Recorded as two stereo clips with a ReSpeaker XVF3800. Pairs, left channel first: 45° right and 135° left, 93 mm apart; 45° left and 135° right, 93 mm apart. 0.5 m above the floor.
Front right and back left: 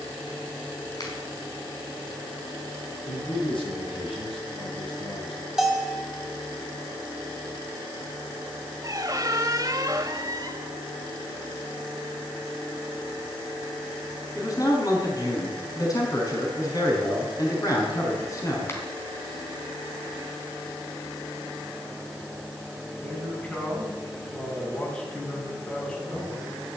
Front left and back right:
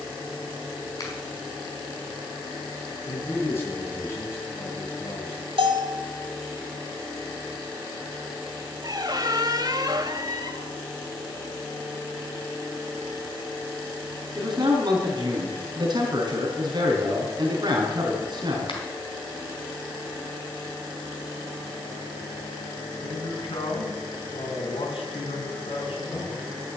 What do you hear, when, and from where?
1.0 s a finger snap: 5° right, 5 m
3.1 s a man speaking: 15° right, 5.5 m
5.6 s a bell: 140° right, 2.5 m
8.8 s a squeak: 175° right, 1.2 m
14.3 s a man speaking: 95° right, 5.5 m
18.7 s a finger snap: 20° left, 3.5 m
23.0 s a man speaking: 30° left, 5 m